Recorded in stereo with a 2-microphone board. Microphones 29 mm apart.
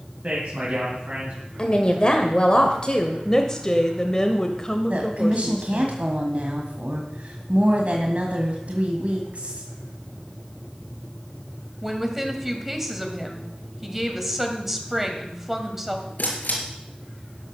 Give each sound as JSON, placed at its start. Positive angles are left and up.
{"t": 0.2, "sound": "a man speaking", "side_deg": -50, "distance_m": 2.5}
{"t": 1.6, "sound": "a woman speaking", "side_deg": 30, "distance_m": 1.5}
{"t": 3.2, "sound": "a woman speaking", "side_deg": 20, "distance_m": 1.0}
{"t": 4.9, "sound": "a woman speaking", "side_deg": -50, "distance_m": 1.8}
{"t": 11.8, "sound": "a woman speaking", "side_deg": -10, "distance_m": 2.0}
{"t": 16.2, "sound": "a camera shutter", "side_deg": 70, "distance_m": 4.0}